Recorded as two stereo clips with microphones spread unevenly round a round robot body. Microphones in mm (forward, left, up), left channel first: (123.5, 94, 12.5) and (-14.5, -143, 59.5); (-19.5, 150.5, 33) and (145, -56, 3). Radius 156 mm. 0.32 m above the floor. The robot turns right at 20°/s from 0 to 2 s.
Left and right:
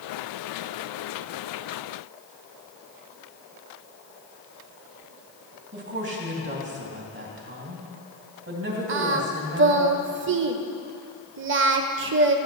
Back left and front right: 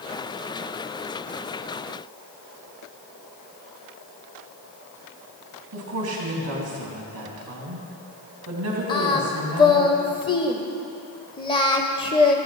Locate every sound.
5.7 s a woman speaking: 70° right, 3 m
8.9 s singing: 155° right, 0.6 m